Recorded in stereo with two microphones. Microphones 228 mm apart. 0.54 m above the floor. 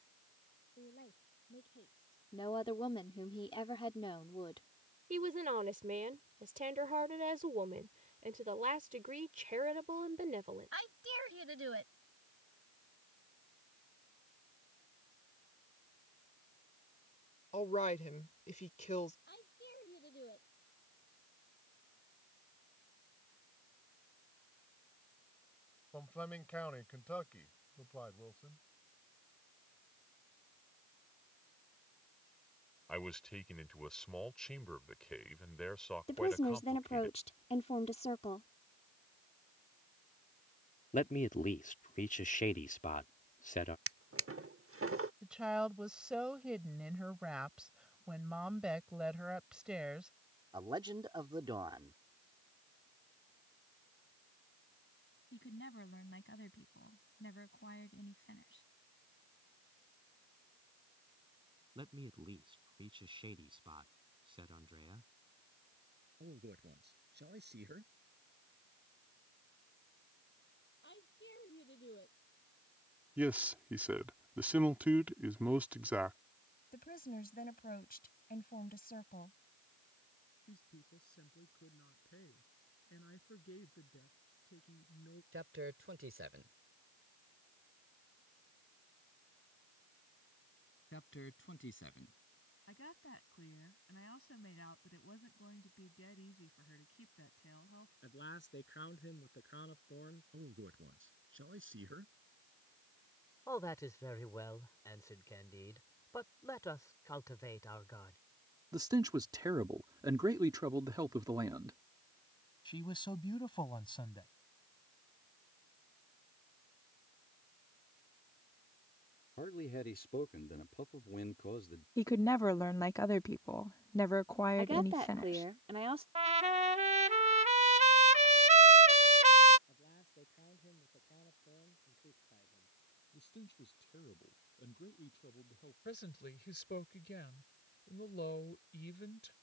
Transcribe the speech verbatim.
for your life. Make haste. No other woman whom he ever had known would. He was an honest man, as tender-hearted as a woman, and to the last degree charitable and benevolent. I dare you to do it! I'll ride him if he kills... I dare you to do it! From Fleming County, Kentucky, replied Wilson. I was taken into a small chamber of the cave, and there saw the quite a complicated... The prisoners then approached and formed a circle. Let me at least reach a shady spot, set up. The child was so hidden in her wraps when Mom Beck led her upstairs. A Legend of the Dawn. He could never learn like other people, never acquired any finish. Let me at least reach a shady spot, said Andrea. I will go at once. Shall I see her? I dare you to do it. Yes, he said. The similitude is most exact. The prisoners then approached and formed a circle. These people simply could not pay, and I forgave the debt, taking no... Chapter twenty-seven. Chapter twenty-seven. I got that clear, and I also made out that it wasn't going to be dead easy for her to keep that tail healthy. At last they crowned him with the crown of thorns. I will go at once. Shall I see her? All that is very well, answered Candide, but let us cultivate our garden. The stench was terrible, and greatly troubled the health of the land. She was so beautiful on Sunday. Hardly had he spoken than a puff of wind caused the... He could never learn like other people, never acquired any finish. I got that clear, and I also... At last they crowned him with the crown of thorns and crucified him. The stench was terrible, and greatly troubled the health. Presently he spoke again, in the low, even tone.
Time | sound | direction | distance
0.8 | a woman speaking | 55° left (ahead or behind) | ?
2.3 | a woman speaking | 20° left (ahead or behind) | ?
5.1 | a woman speaking | 35° right (ahead or behind) | ?
10.7 | a woman speaking | 75° right (ahead or behind) | ?
17.5 | a woman speaking | 30° left (ahead or behind) | ?
19.3 | a woman speaking | 45° left (ahead or behind) | ?
25.9 | a man speaking | 5° left (ahead or behind) | ?
32.9 | a man speaking | 5° left (ahead or behind) | ?
36.1 | a woman speaking | 25° left (ahead or behind) | ?
40.9 | a man speaking | 35° left (ahead or behind) | ?
43.9 | a drawer | 70° right (ahead or behind) | ?
45.2 | a woman speaking | 5° right (ahead or behind) | ?
50.5 | a man speaking | 20° right (ahead or behind) | ?
55.3 | a woman speaking | 60° left (ahead or behind) | ?
61.8 | a man speaking | 20° right (ahead or behind) | ?
66.2 | a man speaking | 50° right (ahead or behind) | ?
70.8 | a woman speaking | 55° left (ahead or behind) | ?
73.2 | a man speaking | 5° right (ahead or behind) | ?
76.7 | a woman speaking | 40° left (ahead or behind) | ?
80.5 | a woman speaking | 80° left | ?
85.3 | a man speaking | 65° right (ahead or behind) | ?
90.9 | a man speaking | 60° left (ahead or behind) | ?
92.7 | a woman speaking | 75° left (ahead or behind) | ?
98.0 | a man speaking | 55° left (ahead or behind) | ?
100.3 | a man speaking | 60° right (ahead or behind) | ?
103.5 | a man speaking | 15° left (ahead or behind) | ?
108.7 | a man speaking | 15° right (ahead or behind) | ?
112.7 | a man speaking | 20° left (ahead or behind) | ?
119.4 | a man speaking | 40° left (ahead or behind) | ?
122.0 | a woman speaking | 15° left (ahead or behind) | ?
124.6 | a woman speaking | 25° right (ahead or behind) | ?
126.2 | a trumpet | 30° right (ahead or behind) | ?
129.7 | a man speaking | 45° left (ahead or behind) | ?
133.1 | a man speaking | 50° left (ahead or behind) | ?
135.8 | a woman speaking | 50° left (ahead or behind) | ?